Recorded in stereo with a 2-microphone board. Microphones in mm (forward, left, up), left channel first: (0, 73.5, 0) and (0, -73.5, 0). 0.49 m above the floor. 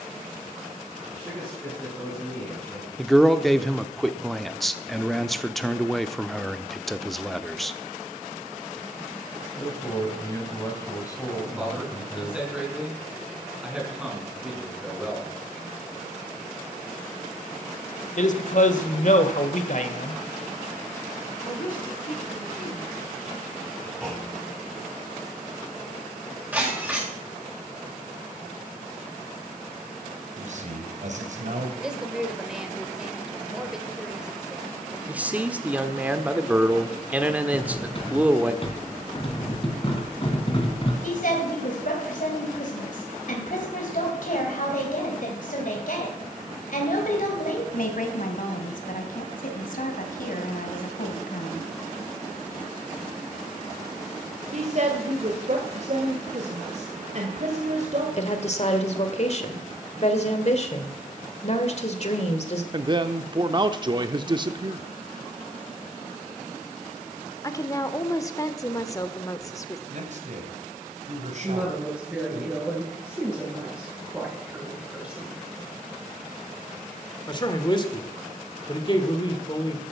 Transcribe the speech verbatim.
The girl gave him a quick glance, and Ransford turned away from her and picked up his letters. Father, he said greatly, I have come to bid you farewell. It is because you know how weak I am. It is the mood of a man who became morbid curiosity. He seized the young man by the girdle, and in an instant flew away. He said he was representing prisoners, and prisoners don't care how they get a thing, so they get it. And nobody don't blame me. It may break my bones, but I can't sit and starve up here, and I was a fool to come. He said he was representing prisoners, and prisoners don't. It had decided his vocation, fed his ambition, nourished his dreams. And then poor Mountjoy has disappeared. I can now almost fancy myself amongst the Swiss. Next day, we were shot. Mother looks very ill and seems a nice, quiet, good person. I served whiskey, but it gave relief only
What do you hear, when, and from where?
1.1 s a man speaking: centre (ahead or behind), 6.5 m
3.0 s a man speaking: centre (ahead or behind), 0.9 m
9.6 s a man speaking: 25° left (ahead or behind), 3 m
11.6 s a man speaking: 5° right (ahead or behind), 6 m
18.2 s a man speaking: 55° left (ahead or behind), 1.6 m
21.4 s a woman speaking: 65° left (ahead or behind), 8 m
24.0 s a clunk: 5° right (ahead or behind), 7.5 m
26.5 s breaking glass: 10° right (ahead or behind), 10 m
30.4 s a man speaking: 55° right (ahead or behind), 3 m
31.8 s a woman speaking: 5° right (ahead or behind), 2 m
35.1 s a man speaking: 10° right (ahead or behind), 1.2 m
37.5 s cutlery clinking: 40° left (ahead or behind), 3 m
41.0 s a woman speaking: 65° left (ahead or behind), 3 m
47.7 s a woman speaking: 65° left (ahead or behind), 2.5 m
54.5 s a woman speaking: 55° right (ahead or behind), 2 m
58.2 s a woman speaking: 50° left (ahead or behind), 2 m
62.7 s a man speaking: 30° right (ahead or behind), 0.8 m
67.4 s a woman speaking: 20° left (ahead or behind), 1.1 m
69.9 s a man speaking: 55° right (ahead or behind), 3 m
71.4 s a woman speaking: 10° right (ahead or behind), 9 m
77.3 s a man speaking: 30° left (ahead or behind), 1.9 m